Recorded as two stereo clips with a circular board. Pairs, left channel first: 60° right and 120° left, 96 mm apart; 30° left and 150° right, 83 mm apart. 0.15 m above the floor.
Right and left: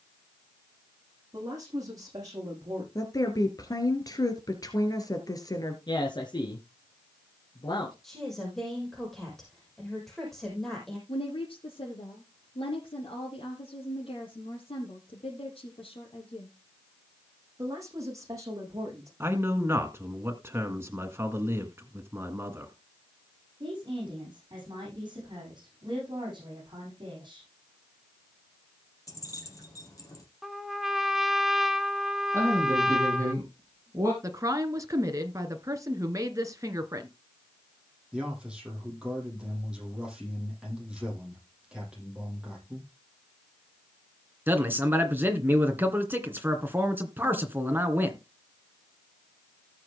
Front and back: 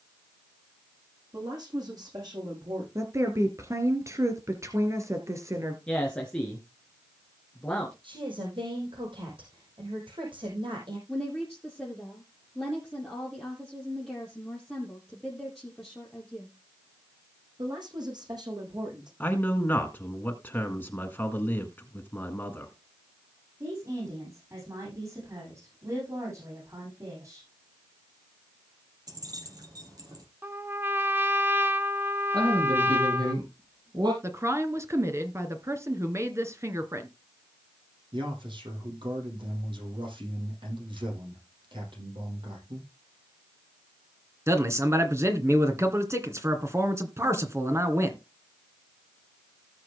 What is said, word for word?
The last was of special import. Let there be plain truth between us at this interview. Yes, I see. Blount. She is a vain coquette, and her tricks have not answered. When they reached the citadel, Lennox and all the officers in the garrison were assembled to bid their chief a short adieu. The last was of special importance. I know not on what terms my father lived with my mother. These Indians, as might be supposed, live largely upon fish. I'm giving him what? The crime was committed by the person who made this fingerprint. The officer who guarded them was a ruffian and a villain, Captain Baumgarten. Suddenly somebody presented me with a couple of tickets for a performance of Parsifal, and I went.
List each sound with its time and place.
1.3 s a woman speaking: 170° left, 8 m
3.0 s a woman speaking: 105° right, 2.5 m
5.9 s a man speaking: 45° right, 2.5 m
8.0 s a woman speaking: 145° right, 6 m
11.1 s a woman speaking: 60° right, 5 m
17.6 s a woman speaking: 175° left, 7.5 m
19.2 s a man speaking: 80° left, 1.7 m
23.6 s a woman speaking: 160° left, 9 m
29.1 s keys jangling: 110° right, 4 m
30.4 s a trumpet: 155° right, 0.8 m
32.3 s a man speaking: 175° left, 5 m
34.2 s a woman speaking: 165° left, 1.8 m
38.1 s a man speaking: 160° right, 5.5 m
44.5 s a man speaking: straight behind, 2 m